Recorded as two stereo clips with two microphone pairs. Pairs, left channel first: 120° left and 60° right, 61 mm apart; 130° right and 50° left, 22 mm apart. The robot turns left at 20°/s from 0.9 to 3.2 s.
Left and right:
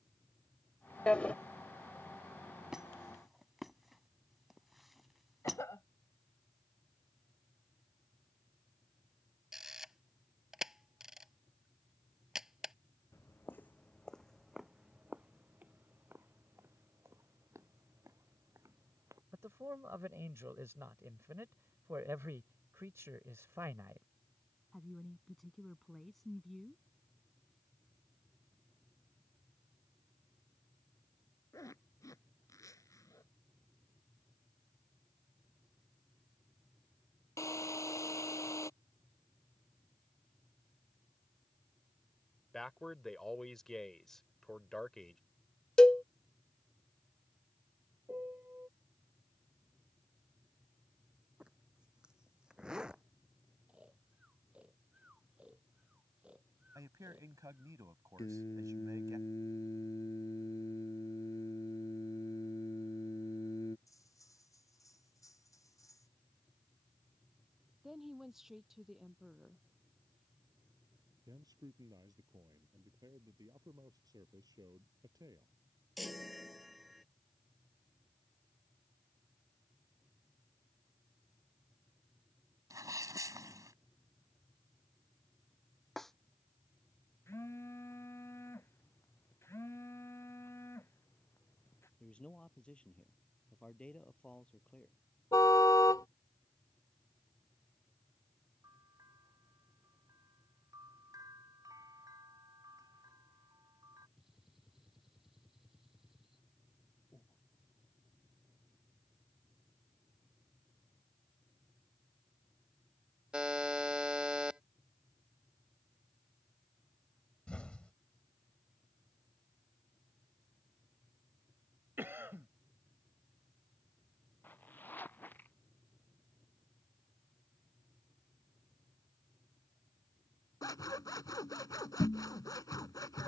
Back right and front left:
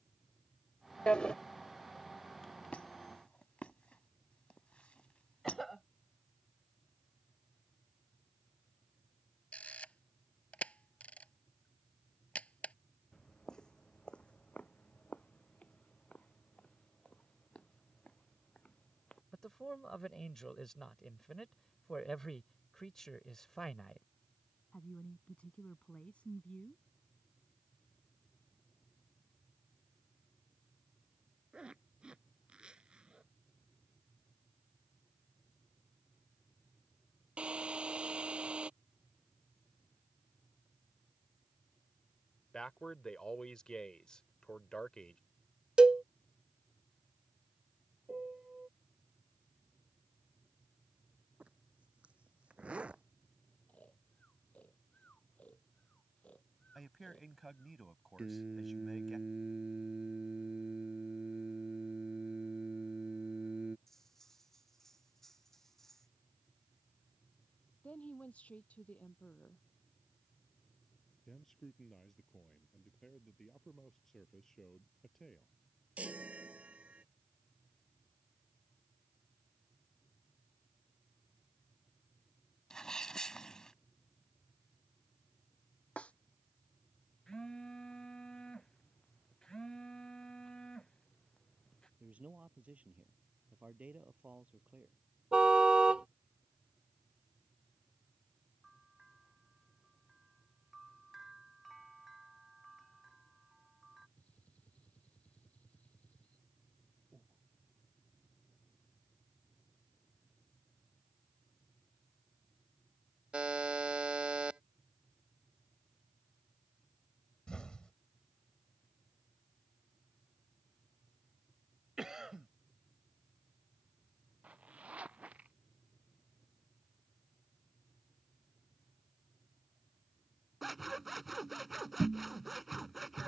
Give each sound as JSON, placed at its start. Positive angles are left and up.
{"t": 1.1, "sound": "a drawer", "azimuth_deg": -170}
{"t": 2.7, "sound": "a squeak", "azimuth_deg": -135}
{"t": 5.4, "sound": "a cough", "azimuth_deg": 140}
{"t": 9.5, "sound": "a camera shutter", "azimuth_deg": -140}
{"t": 13.1, "sound": "footsteps", "azimuth_deg": 165}
{"t": 19.3, "sound": "a man speaking", "azimuth_deg": -75}
{"t": 24.7, "sound": "a woman speaking", "azimuth_deg": -150}
{"t": 31.5, "sound": "a zipper", "azimuth_deg": 90}
{"t": 37.4, "sound": "a drill", "azimuth_deg": 85}
{"t": 42.5, "sound": "a man speaking", "azimuth_deg": -160}
{"t": 45.8, "sound": "a cowbell", "azimuth_deg": 50}
{"t": 48.1, "sound": "a piano", "azimuth_deg": 0}
{"t": 51.4, "sound": "a zipper", "azimuth_deg": 20}
{"t": 53.7, "sound": "snoring", "azimuth_deg": -130}
{"t": 56.8, "sound": "a man speaking", "azimuth_deg": -40}
{"t": 58.2, "sound": "singing", "azimuth_deg": 95}
{"t": 63.9, "sound": "cutlery clinking", "azimuth_deg": 155}
{"t": 67.8, "sound": "a woman speaking", "azimuth_deg": -140}
{"t": 71.3, "sound": "a man speaking", "azimuth_deg": -60}
{"t": 76.0, "sound": "a chime", "azimuth_deg": 30}
{"t": 82.7, "sound": "a sneeze", "azimuth_deg": -75}
{"t": 86.0, "sound": "a snare drum", "azimuth_deg": -155}
{"t": 87.3, "sound": "a phone buzzing", "azimuth_deg": 170}
{"t": 92.0, "sound": "a man speaking", "azimuth_deg": 50}
{"t": 95.3, "sound": "a car horn", "azimuth_deg": 95}
{"t": 98.6, "sound": "a bell", "azimuth_deg": -40}
{"t": 104.2, "sound": "a gunshot", "azimuth_deg": -140}
{"t": 107.1, "sound": "breathing", "azimuth_deg": 65}
{"t": 113.3, "sound": "a buzzer", "azimuth_deg": 15}
{"t": 117.5, "sound": "an explosion", "azimuth_deg": -170}
{"t": 122.0, "sound": "a cough", "azimuth_deg": -15}
{"t": 124.4, "sound": "a zipper", "azimuth_deg": 60}
{"t": 130.6, "sound": "scissors", "azimuth_deg": 135}